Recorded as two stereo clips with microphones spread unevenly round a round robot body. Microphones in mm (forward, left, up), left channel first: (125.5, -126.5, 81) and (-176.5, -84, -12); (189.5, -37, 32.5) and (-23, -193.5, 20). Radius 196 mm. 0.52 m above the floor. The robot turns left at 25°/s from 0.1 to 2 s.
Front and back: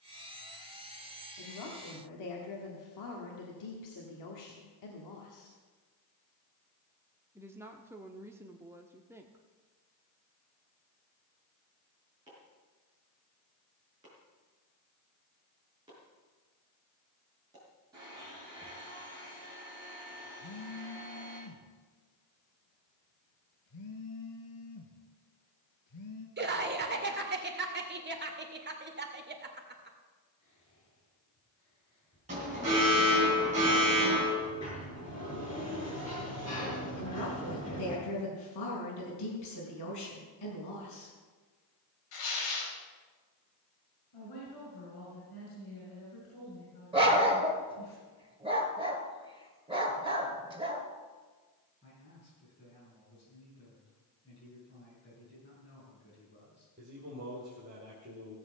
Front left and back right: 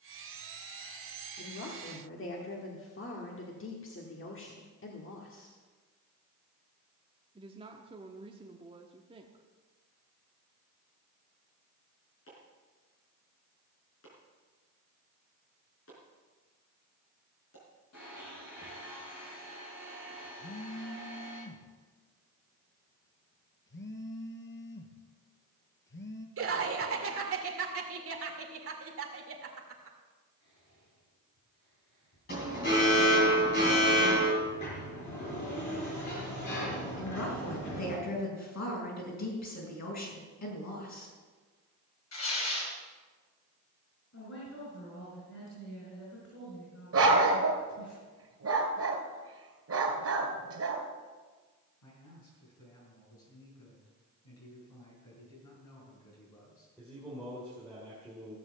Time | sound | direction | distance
1.4 | a woman speaking | 30° left | 1.7 m
7.3 | a woman speaking | 175° right | 0.8 m
12.3 | chopping | 95° left | 4.5 m
17.9 | a blender | 90° left | 5 m
20.4 | a phone buzzing | 10° right | 2 m
26.4 | laughter | 160° right | 2 m
30.4 | whispering | 55° left | 6.5 m
32.3 | an alarm | 100° left | 2.5 m
34.4 | a sliding door | 65° left | 6.5 m
37.0 | a woman speaking | 20° left | 5.5 m
42.1 | tearing paper | 20° left | 4 m
44.1 | a woman speaking | 5° left | 6 m
46.9 | a dog barking | 110° right | 2.5 m
51.8 | a man speaking | 60° left | 6.5 m
56.8 | a man speaking | 125° left | 2.5 m